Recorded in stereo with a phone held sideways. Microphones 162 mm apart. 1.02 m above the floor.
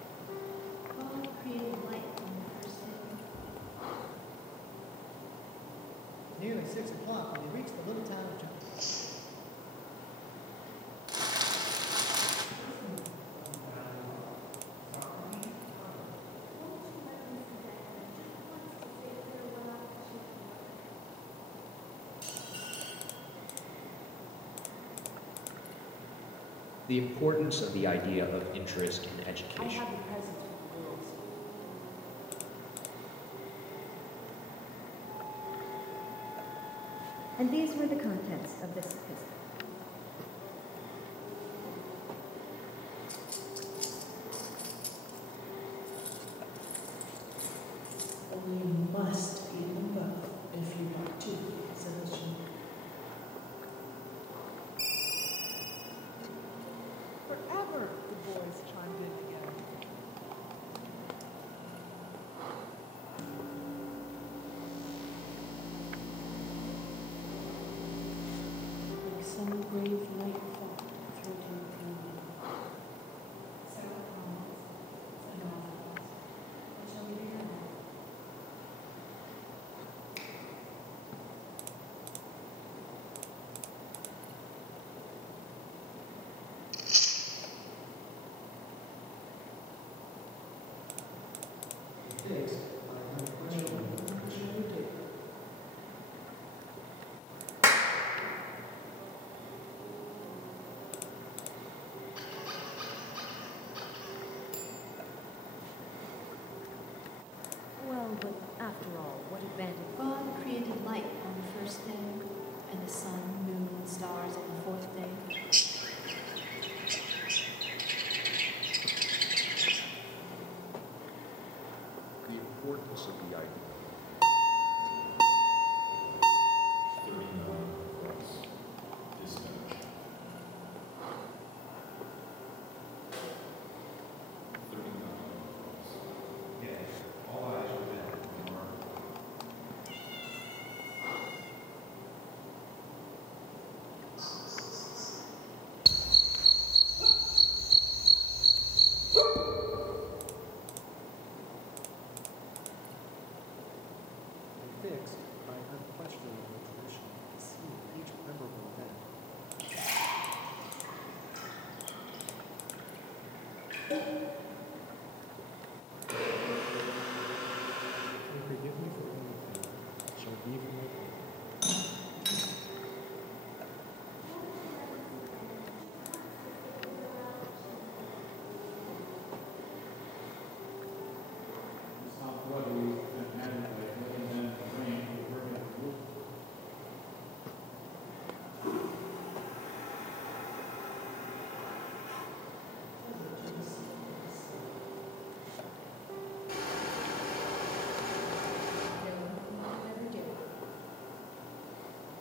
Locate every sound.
0.9 s a woman speaking: 5° left (ahead or behind), 1.4 m
3.3 s tapping: 70° left (ahead or behind), 2.5 m
6.3 s a man speaking: 55° left (ahead or behind), 1.1 m
8.6 s chewing: 50° left (ahead or behind), 3 m
11.1 s crumpling: 25° right (ahead or behind), 0.6 m
12.6 s a man speaking: 65° left (ahead or behind), 4.5 m
16.5 s a woman speaking: 10° left (ahead or behind), 2.5 m
22.2 s dishes clattering: 35° left (ahead or behind), 3 m
26.9 s a man speaking: 45° left (ahead or behind), 0.8 m
29.6 s a woman speaking: 10° right (ahead or behind), 1.4 m
35.0 s a flute: 35° left (ahead or behind), 3.5 m
37.4 s a woman speaking: 10° left (ahead or behind), 0.6 m
43.1 s a dropped coin: 10° left (ahead or behind), 0.7 m
48.3 s a woman speaking: 75° left (ahead or behind), 2 m
54.8 s a ringtone: 20° right (ahead or behind), 0.6 m
57.3 s a woman speaking: 40° left (ahead or behind), 0.6 m
63.2 s a microwave: 35° left (ahead or behind), 1.2 m
69.0 s a woman speaking: 50° left (ahead or behind), 1.1 m
73.7 s a woman speaking: 60° left (ahead or behind), 4.5 m
80.2 s a finger snap: 45° left (ahead or behind), 1.2 m
86.7 s chewing: 45° right (ahead or behind), 0.8 m
92.0 s a man speaking: 35° left (ahead or behind), 3 m
93.5 s a woman speaking: 35° left (ahead or behind), 1.8 m
97.6 s a clap: 15° right (ahead or behind), 1.2 m
102.2 s a squeak: 10° right (ahead or behind), 2.5 m
104.5 s a bell: 5° right (ahead or behind), 2.5 m
107.8 s a woman speaking: 10° left (ahead or behind), 0.6 m
110.0 s a woman speaking: centre (ahead or behind), 1.4 m
115.3 s a bird: 60° right (ahead or behind), 0.5 m
122.3 s a man speaking: 25° left (ahead or behind), 0.7 m
123.7 s a bell: 25° right (ahead or behind), 0.7 m
127.0 s a man speaking: 60° left (ahead or behind), 2.5 m
133.1 s a snare drum: 5° left (ahead or behind), 2.5 m
134.6 s a man speaking: 10° left (ahead or behind), 1.7 m
136.5 s a man speaking: 5° right (ahead or behind), 3.5 m
139.8 s a cat meowing: 50° left (ahead or behind), 1.0 m
144.2 s laughter: 20° left (ahead or behind), 3.5 m
145.8 s a dog barking: 40° right (ahead or behind), 0.9 m
149.3 s tapping: 75° left (ahead or behind), 0.8 m
154.6 s a man speaking: 15° right (ahead or behind), 0.8 m
159.6 s a splash: 55° left (ahead or behind), 2.5 m
166.1 s a blender: 5° right (ahead or behind), 3 m
168.2 s a man speaking: 60° left (ahead or behind), 0.6 m
171.6 s a rattle: centre (ahead or behind), 2 m
174.2 s a woman speaking: 5° right (ahead or behind), 3 m
182.0 s a man speaking: 35° left (ahead or behind), 1.9 m
188.6 s a toilet flushing: 45° left (ahead or behind), 1.0 m
193.0 s a woman speaking: 80° left, 3.5 m
196.5 s crushing: 70° left (ahead or behind), 1.5 m
199.0 s a woman speaking: 60° left (ahead or behind), 1.9 m